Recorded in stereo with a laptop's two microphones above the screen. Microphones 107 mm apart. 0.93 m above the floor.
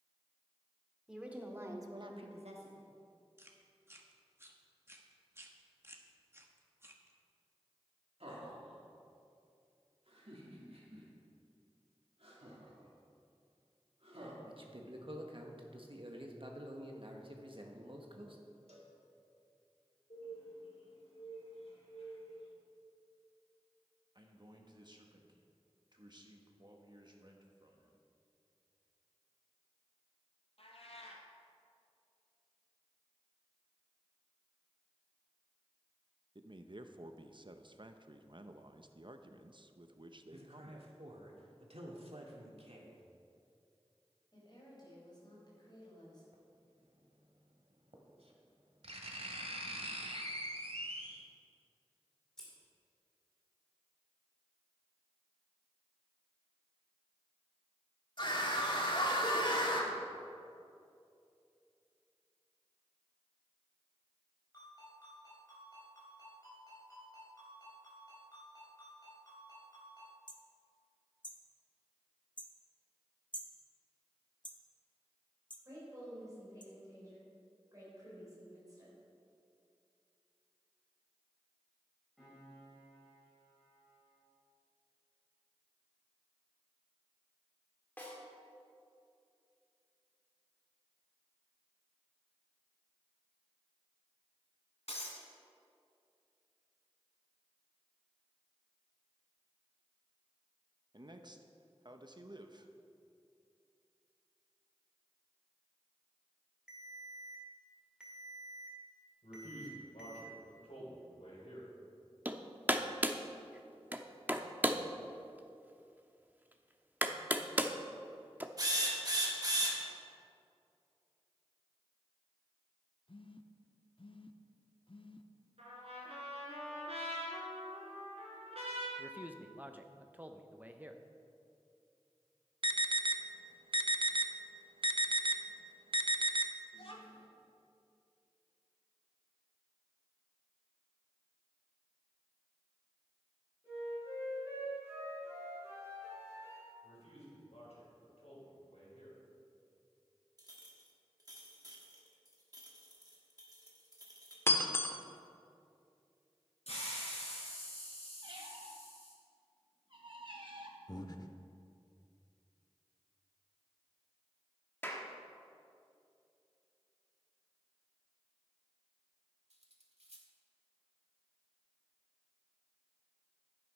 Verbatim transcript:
The original lines were not prepossessing. Which biblical account does the earliest Babylonian narrative resemble most closely? I'm going to the Serpent to receive twelve years' rent from her. It may therefore be satisfactory to analyze the arguments with which they... With cry of horror, Attila fled from the cave. If Eridu was not the Creolos... Great boldness in facing danger, great prudence in the midst of it. And next, how does he live? Refusing logic told me the way here. Refused me logic, but told me the way here.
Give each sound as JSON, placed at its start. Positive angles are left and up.
{"t": 1.1, "sound": "a woman speaking", "side_deg": -10, "distance_m": 2.0}
{"t": 3.4, "sound": "chewing", "side_deg": -25, "distance_m": 1.2}
{"t": 8.2, "sound": "laughter", "side_deg": -65, "distance_m": 2.5}
{"t": 14.4, "sound": "a man speaking", "side_deg": -50, "distance_m": 1.2}
{"t": 18.7, "sound": "a cowbell", "side_deg": -80, "distance_m": 1.6}
{"t": 20.1, "sound": "a bird", "side_deg": 75, "distance_m": 3.5}
{"t": 24.1, "sound": "a man speaking", "side_deg": -45, "distance_m": 1.5}
{"t": 30.6, "sound": "a cat meowing", "side_deg": 65, "distance_m": 2.0}
{"t": 36.4, "sound": "a man speaking", "side_deg": -45, "distance_m": 0.6}
{"t": 40.3, "sound": "a man speaking", "side_deg": -65, "distance_m": 2.0}
{"t": 44.3, "sound": "a woman speaking", "side_deg": 40, "distance_m": 3.5}
{"t": 46.3, "sound": "writing", "side_deg": -70, "distance_m": 1.5}
{"t": 52.4, "sound": "scissors", "side_deg": 5, "distance_m": 2.0}
{"t": 58.2, "sound": "a scream", "side_deg": 45, "distance_m": 2.5}
{"t": 64.5, "sound": "a ringtone", "side_deg": 35, "distance_m": 4.0}
{"t": 70.3, "sound": "hammering", "side_deg": 45, "distance_m": 0.7}
{"t": 75.7, "sound": "a woman speaking", "side_deg": -30, "distance_m": 4.5}
{"t": 82.2, "sound": "a piano", "side_deg": 0, "distance_m": 4.5}
{"t": 88.0, "sound": "a snare drum", "side_deg": 15, "distance_m": 2.0}
{"t": 94.9, "sound": "breaking glass", "side_deg": 75, "distance_m": 2.0}
{"t": 100.9, "sound": "a man speaking", "side_deg": -40, "distance_m": 0.7}
{"t": 106.7, "sound": "a ringtone", "side_deg": -10, "distance_m": 2.0}
{"t": 109.2, "sound": "a man speaking", "side_deg": 75, "distance_m": 3.5}
{"t": 112.2, "sound": "hammering", "side_deg": -15, "distance_m": 0.8}
{"t": 118.6, "sound": "a drill", "side_deg": -35, "distance_m": 1.5}
{"t": 123.1, "sound": "a phone buzzing", "side_deg": 50, "distance_m": 0.6}
{"t": 125.6, "sound": "a trumpet", "side_deg": -65, "distance_m": 3.0}
{"t": 129.0, "sound": "a man speaking", "side_deg": -15, "distance_m": 0.6}
{"t": 132.6, "sound": "an alarm", "side_deg": -50, "distance_m": 0.6}
{"t": 136.7, "sound": "a child speaking", "side_deg": 65, "distance_m": 2.5}
{"t": 143.6, "sound": "a flute", "side_deg": -20, "distance_m": 4.5}
{"t": 146.8, "sound": "a man speaking", "side_deg": 80, "distance_m": 5.0}
{"t": 150.4, "sound": "a clink", "side_deg": -35, "distance_m": 1.3}
{"t": 154.5, "sound": "breaking glass", "side_deg": 20, "distance_m": 1.0}
{"t": 156.7, "sound": "a hiss", "side_deg": 80, "distance_m": 3.5}
{"t": 158.2, "sound": "a squeak", "side_deg": -50, "distance_m": 1.0}
{"t": 160.9, "sound": "breathing", "side_deg": 35, "distance_m": 0.6}
{"t": 164.8, "sound": "a clap", "side_deg": 20, "distance_m": 1.1}
{"t": 169.5, "sound": "cutlery clinking", "side_deg": -75, "distance_m": 1.6}